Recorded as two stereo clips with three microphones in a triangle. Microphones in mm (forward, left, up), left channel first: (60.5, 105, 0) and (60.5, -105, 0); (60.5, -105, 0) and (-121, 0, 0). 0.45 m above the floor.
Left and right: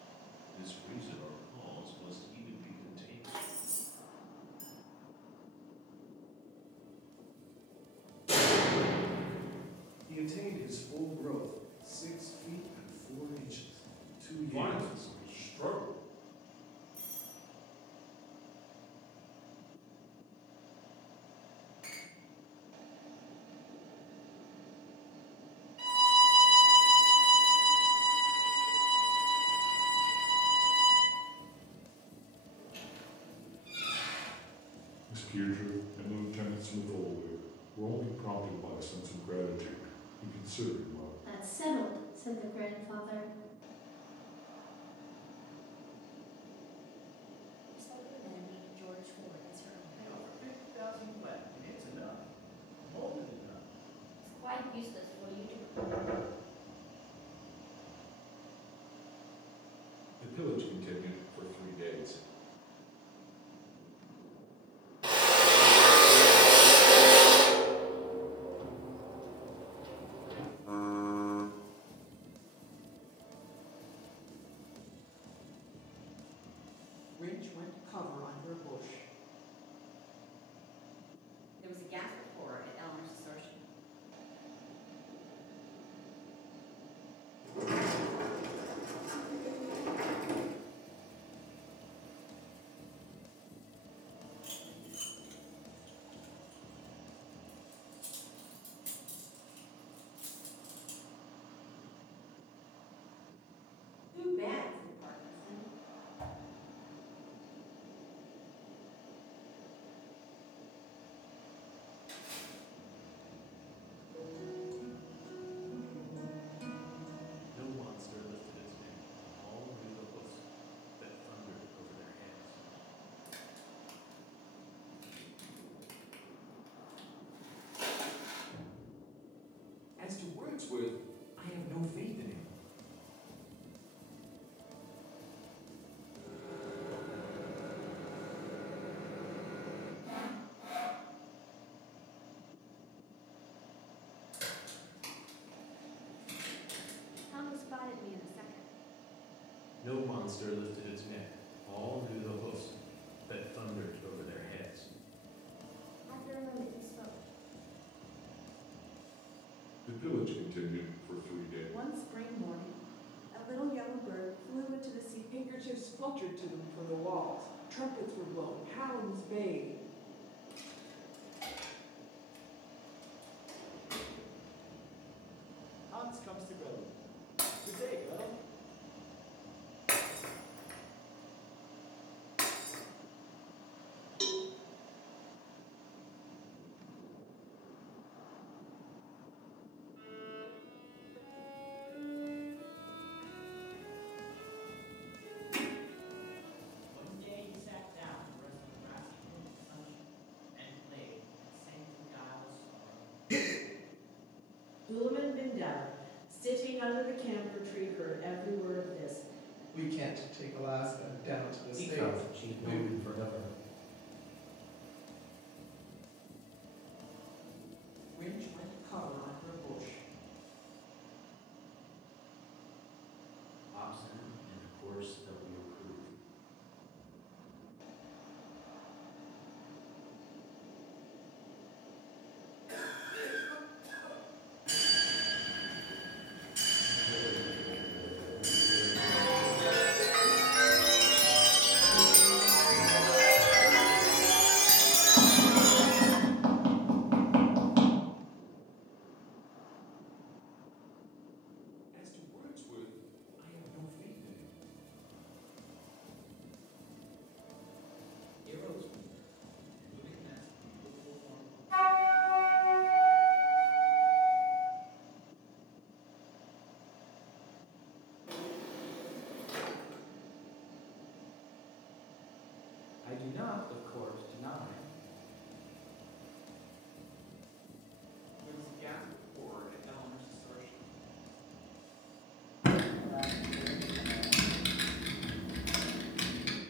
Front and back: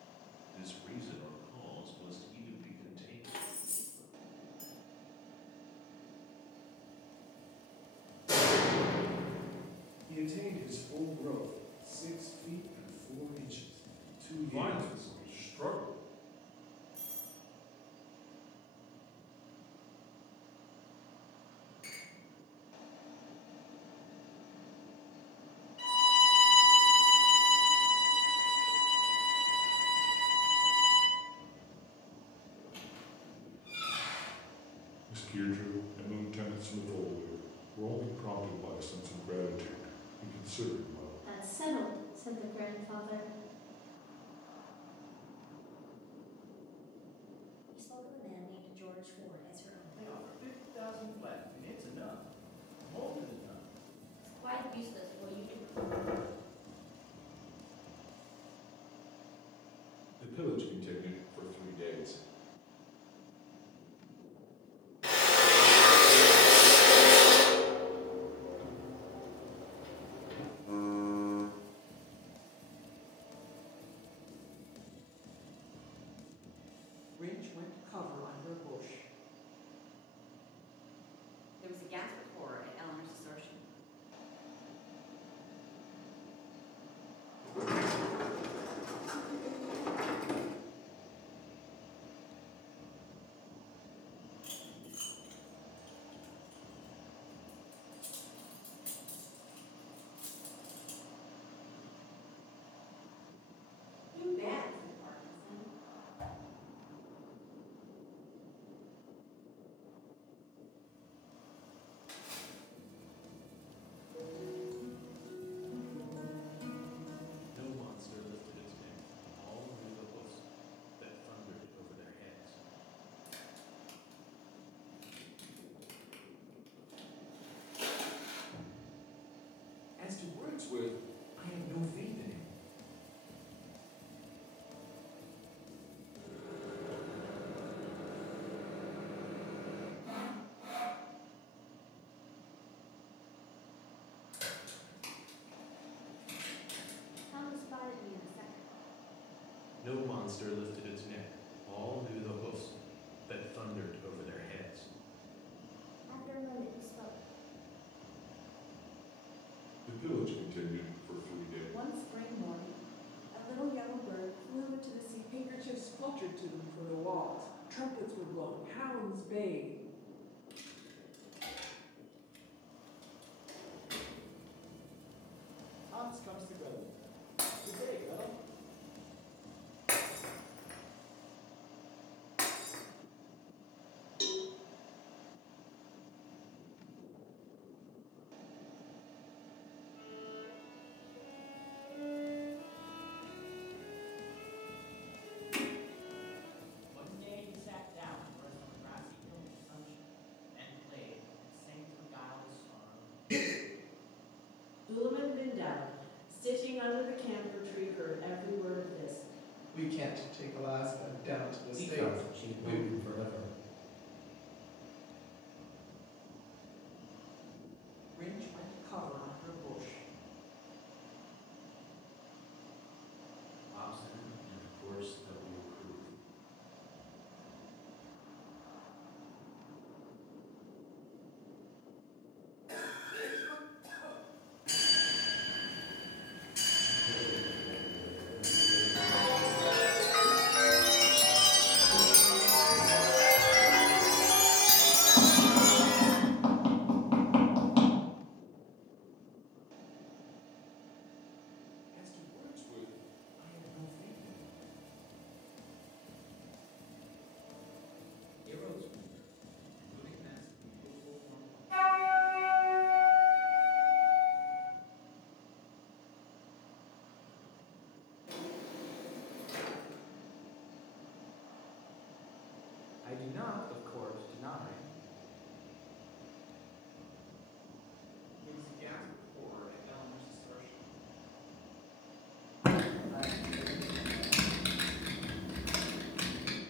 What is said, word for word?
This reason or cause must even be contained. He attained his full growth, six feet and four inches, two years. Violence or struggle. Pietro and Lieutenant Smith Oliver were only prompted by a sense of gratitude and considering well. That's settled, said the grandfather. We spoke of a man named George Ford as her own. They offer fifty thousand flat, and it's enough. More than enough. It's quite useless for you to. The pillage continued for three days. Ridge went to cover under a bush. There was a gasp of horror at Eleanor's assertion. Too bad. As to Wordsworth, I have no faith in him. Thomas spotted me in a second. No monster lifted its neck. All knew the host that thundered over their heads. After a moment, he spoke. The pillage continued for three days. One spring morning, a little yellow bird flew into the sea. Handkerchiefs fluttered to them from the walls. Trumpets were blown. Hounds bayed. Hans comes to Gretel. Good day, Gretel. Suleiman bin Dowd, sitting under the camphor tree, heard every word of this. We can't take Alaska down to the States. She's moving forever. Ridge went to cover under a bush. Oxen and a course that we approve. I do not, of course, deny. There was a gasp of horror at Eleanor's assertion.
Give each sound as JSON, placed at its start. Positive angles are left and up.
{"t": 0.5, "sound": "a man speaking", "azimuth_deg": -140, "distance_m": 0.8}
{"t": 3.2, "sound": "keys jangling", "azimuth_deg": -25, "distance_m": 0.6}
{"t": 4.6, "sound": "a clink", "azimuth_deg": 20, "distance_m": 1.5}
{"t": 8.3, "sound": "a door slam", "azimuth_deg": 35, "distance_m": 0.7}
{"t": 10.1, "sound": "a man speaking", "azimuth_deg": 140, "distance_m": 1.5}
{"t": 14.4, "sound": "a man speaking", "azimuth_deg": 50, "distance_m": 1.4}
{"t": 16.9, "sound": "a doorbell", "azimuth_deg": 165, "distance_m": 1.4}
{"t": 21.8, "sound": "a clink", "azimuth_deg": -5, "distance_m": 0.9}
{"t": 25.8, "sound": "a violin", "azimuth_deg": -115, "distance_m": 1.6}
{"t": 32.6, "sound": "a squeak", "azimuth_deg": 50, "distance_m": 1.2}
{"t": 35.1, "sound": "a man speaking", "azimuth_deg": 70, "distance_m": 1.0}
{"t": 41.2, "sound": "a woman speaking", "azimuth_deg": 85, "distance_m": 1.0}
{"t": 47.7, "sound": "a woman speaking", "azimuth_deg": -55, "distance_m": 1.3}
{"t": 49.9, "sound": "a man speaking", "azimuth_deg": -95, "distance_m": 1.8}
{"t": 54.2, "sound": "a woman speaking", "azimuth_deg": -30, "distance_m": 1.4}
{"t": 55.8, "sound": "knocking", "azimuth_deg": -100, "distance_m": 2.0}
{"t": 60.2, "sound": "a man speaking", "azimuth_deg": -85, "distance_m": 1.7}
{"t": 65.0, "sound": "a drill", "azimuth_deg": -20, "distance_m": 0.5}
{"t": 70.7, "sound": "typing on a keyboard", "azimuth_deg": 10, "distance_m": 0.6}
{"t": 77.2, "sound": "a woman speaking", "azimuth_deg": 95, "distance_m": 0.7}
{"t": 81.6, "sound": "a woman speaking", "azimuth_deg": -115, "distance_m": 1.3}
{"t": 87.4, "sound": "a sliding door", "azimuth_deg": -115, "distance_m": 0.5}
{"t": 94.4, "sound": "cutlery clinking", "azimuth_deg": -115, "distance_m": 1.2}
{"t": 100.2, "sound": "a dropped coin", "azimuth_deg": -60, "distance_m": 2.0}
{"t": 104.1, "sound": "a woman speaking", "azimuth_deg": 15, "distance_m": 1.4}
{"t": 106.2, "sound": "a whoosh", "azimuth_deg": -30, "distance_m": 1.4}
{"t": 112.1, "sound": "a splash", "azimuth_deg": -125, "distance_m": 1.7}
{"t": 114.1, "sound": "a guitar", "azimuth_deg": -145, "distance_m": 0.8}
{"t": 117.5, "sound": "a man speaking", "azimuth_deg": -40, "distance_m": 0.7}
{"t": 123.2, "sound": "a crack", "azimuth_deg": -155, "distance_m": 0.9}
{"t": 128.5, "sound": "a cupboard door", "azimuth_deg": -60, "distance_m": 1.8}
{"t": 130.0, "sound": "a man speaking", "azimuth_deg": -150, "distance_m": 1.3}
{"t": 136.2, "sound": "a microwave", "azimuth_deg": 55, "distance_m": 1.5}
{"t": 140.0, "sound": "sawing", "azimuth_deg": -110, "distance_m": 1.6}
{"t": 144.3, "sound": "a crack", "azimuth_deg": -75, "distance_m": 2.0}
{"t": 147.3, "sound": "a woman speaking", "azimuth_deg": 0, "distance_m": 0.8}
{"t": 149.8, "sound": "a man speaking", "azimuth_deg": 50, "distance_m": 0.7}
{"t": 156.1, "sound": "a woman speaking", "azimuth_deg": 20, "distance_m": 1.2}
{"t": 159.9, "sound": "a man speaking", "azimuth_deg": 80, "distance_m": 0.9}
{"t": 161.7, "sound": "a woman speaking", "azimuth_deg": -35, "distance_m": 1.0}
{"t": 165.3, "sound": "a woman speaking", "azimuth_deg": -40, "distance_m": 1.1}
{"t": 170.5, "sound": "a dropped coin", "azimuth_deg": 165, "distance_m": 0.7}
{"t": 175.9, "sound": "a man speaking", "azimuth_deg": -175, "distance_m": 0.7}
{"t": 177.4, "sound": "breaking glass", "azimuth_deg": 50, "distance_m": 0.9}
{"t": 184.2, "sound": "a cowbell", "azimuth_deg": 5, "distance_m": 0.6}
{"t": 190.0, "sound": "a violin", "azimuth_deg": -80, "distance_m": 0.8}
{"t": 195.5, "sound": "hammering", "azimuth_deg": -125, "distance_m": 0.7}
{"t": 196.9, "sound": "a man speaking", "azimuth_deg": -95, "distance_m": 1.7}
{"t": 203.3, "sound": "a gasp", "azimuth_deg": 115, "distance_m": 1.0}
{"t": 204.9, "sound": "a woman speaking", "azimuth_deg": 90, "distance_m": 1.5}
{"t": 209.7, "sound": "a woman speaking", "azimuth_deg": -60, "distance_m": 1.8}
{"t": 211.8, "sound": "a man speaking", "azimuth_deg": 120, "distance_m": 1.0}
{"t": 218.1, "sound": "a woman speaking", "azimuth_deg": 70, "distance_m": 0.9}
{"t": 223.7, "sound": "a man speaking", "azimuth_deg": -120, "distance_m": 1.4}
{"t": 227.0, "sound": "footsteps", "azimuth_deg": -140, "distance_m": 0.8}
{"t": 232.7, "sound": "a cough", "azimuth_deg": -100, "distance_m": 1.9}
{"t": 234.7, "sound": "a bell", "azimuth_deg": -70, "distance_m": 0.7}
{"t": 238.9, "sound": "a chime", "azimuth_deg": -105, "distance_m": 0.8}
{"t": 245.2, "sound": "tapping", "azimuth_deg": -90, "distance_m": 1.4}
{"t": 251.9, "sound": "a man speaking", "azimuth_deg": 120, "distance_m": 0.9}
{"t": 258.4, "sound": "a man speaking", "azimuth_deg": -40, "distance_m": 1.5}
{"t": 261.7, "sound": "a flute", "azimuth_deg": -80, "distance_m": 1.9}
{"t": 268.3, "sound": "a drawer", "azimuth_deg": 5, "distance_m": 0.8}
{"t": 273.0, "sound": "a man speaking", "azimuth_deg": 80, "distance_m": 0.8}
{"t": 278.4, "sound": "a woman speaking", "azimuth_deg": 130, "distance_m": 1.6}
{"t": 282.6, "sound": "typing on a keyboard", "azimuth_deg": 75, "distance_m": 0.6}